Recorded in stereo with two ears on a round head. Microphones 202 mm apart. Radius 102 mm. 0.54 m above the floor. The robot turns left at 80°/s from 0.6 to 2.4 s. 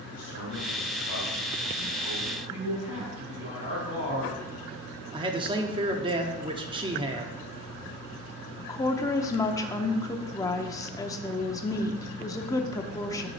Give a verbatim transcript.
I had the same fear of death which she had. A quarter as much uncooked rice as there is meat is a good proportion.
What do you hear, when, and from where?
0.1 s a man speaking: 100° left, 2.5 m; by 2.4 s 45° right, 2.5 m
2.5 s a man speaking: 30° left (ahead or behind), 3.5 m
5.1 s a man speaking: 20° right (ahead or behind), 0.6 m
8.6 s a woman speaking: 15° left (ahead or behind), 0.6 m